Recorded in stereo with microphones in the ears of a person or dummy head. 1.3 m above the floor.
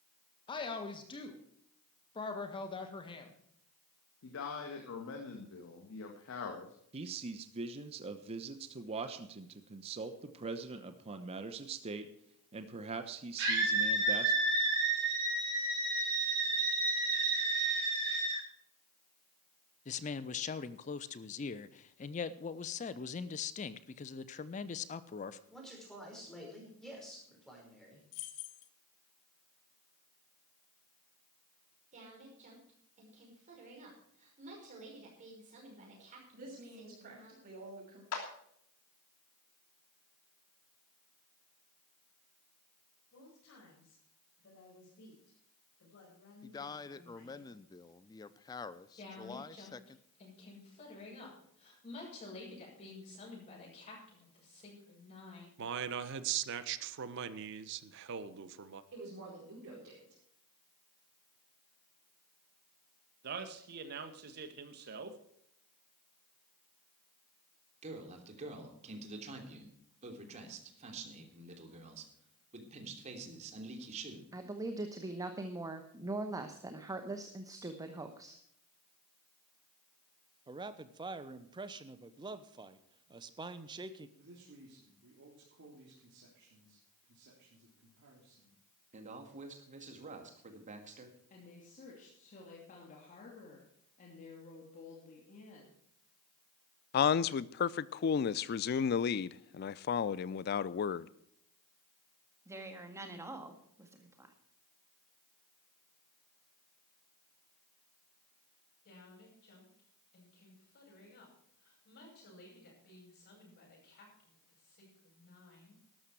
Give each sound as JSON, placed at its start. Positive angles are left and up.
{"t": 0.5, "sound": "a woman speaking", "side_deg": 25, "distance_m": 1.6}
{"t": 4.2, "sound": "a man speaking", "side_deg": 70, "distance_m": 1.7}
{"t": 6.9, "sound": "a man speaking", "side_deg": -35, "distance_m": 0.9}
{"t": 13.4, "sound": "a scream", "side_deg": -65, "distance_m": 3.5}
{"t": 19.9, "sound": "a man speaking", "side_deg": 40, "distance_m": 0.7}
{"t": 25.5, "sound": "a man speaking", "side_deg": 5, "distance_m": 5.5}
{"t": 28.1, "sound": "keys jangling", "side_deg": 65, "distance_m": 1.0}
{"t": 31.9, "sound": "a woman speaking", "side_deg": -40, "distance_m": 5.5}
{"t": 36.3, "sound": "a woman speaking", "side_deg": -45, "distance_m": 6.5}
{"t": 38.1, "sound": "a clap", "side_deg": 85, "distance_m": 3.0}
{"t": 43.1, "sound": "a woman speaking", "side_deg": 65, "distance_m": 5.0}
{"t": 46.4, "sound": "a man speaking", "side_deg": 20, "distance_m": 0.5}
{"t": 49.0, "sound": "a woman speaking", "side_deg": 35, "distance_m": 7.0}
{"t": 55.6, "sound": "a man speaking", "side_deg": -60, "distance_m": 1.2}
{"t": 58.9, "sound": "a woman speaking", "side_deg": -60, "distance_m": 5.0}
{"t": 63.2, "sound": "a man speaking", "side_deg": -50, "distance_m": 1.7}
{"t": 67.8, "sound": "a man speaking", "side_deg": -40, "distance_m": 3.0}
{"t": 74.3, "sound": "a woman speaking", "side_deg": -15, "distance_m": 1.0}
{"t": 80.5, "sound": "a man speaking", "side_deg": -20, "distance_m": 0.8}
{"t": 84.2, "sound": "a man speaking", "side_deg": -60, "distance_m": 3.5}
{"t": 88.9, "sound": "a man speaking", "side_deg": -40, "distance_m": 2.0}
{"t": 91.3, "sound": "a woman speaking", "side_deg": 45, "distance_m": 2.5}
{"t": 96.9, "sound": "a man speaking", "side_deg": 50, "distance_m": 0.5}
{"t": 102.5, "sound": "a woman speaking", "side_deg": -10, "distance_m": 1.7}
{"t": 108.8, "sound": "a woman speaking", "side_deg": 55, "distance_m": 8.5}